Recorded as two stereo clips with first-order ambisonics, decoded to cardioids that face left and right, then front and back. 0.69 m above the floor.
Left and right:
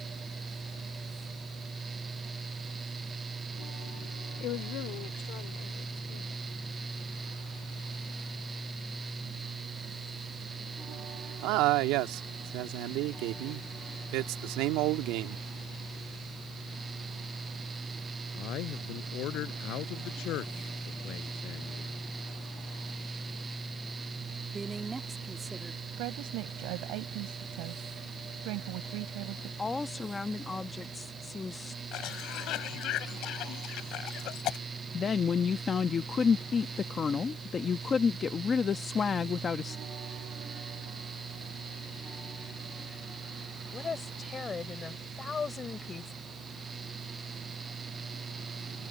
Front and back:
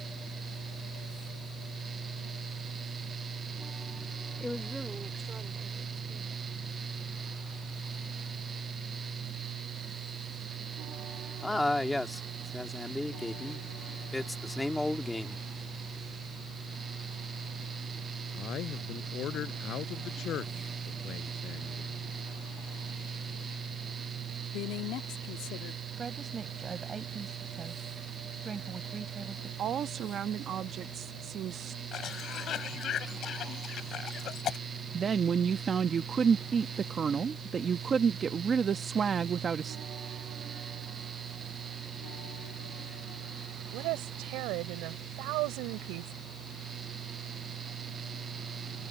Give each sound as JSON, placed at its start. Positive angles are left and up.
{"t": 4.4, "sound": "a woman speaking", "azimuth_deg": 75}
{"t": 11.4, "sound": "a man speaking", "azimuth_deg": -80}
{"t": 18.3, "sound": "a man speaking", "azimuth_deg": 50}
{"t": 24.5, "sound": "a man speaking", "azimuth_deg": -10}
{"t": 26.0, "sound": "a woman speaking", "azimuth_deg": -110}
{"t": 29.6, "sound": "a woman speaking", "azimuth_deg": 150}
{"t": 31.9, "sound": "a cough", "azimuth_deg": 55}
{"t": 34.9, "sound": "a woman speaking", "azimuth_deg": 130}
{"t": 43.7, "sound": "a woman speaking", "azimuth_deg": 155}